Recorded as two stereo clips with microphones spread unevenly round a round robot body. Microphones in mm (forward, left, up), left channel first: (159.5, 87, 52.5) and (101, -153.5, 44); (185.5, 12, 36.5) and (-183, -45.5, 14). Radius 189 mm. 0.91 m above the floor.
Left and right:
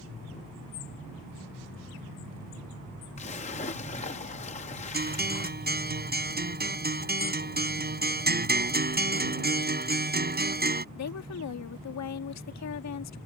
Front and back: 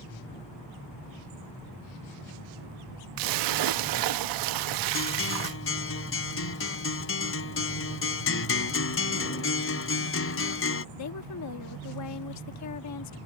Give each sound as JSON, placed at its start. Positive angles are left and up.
{"t": 3.2, "sound": "a splash", "azimuth_deg": 150}
{"t": 4.9, "sound": "a guitar", "azimuth_deg": -50}
{"t": 10.9, "sound": "a woman speaking", "azimuth_deg": 60}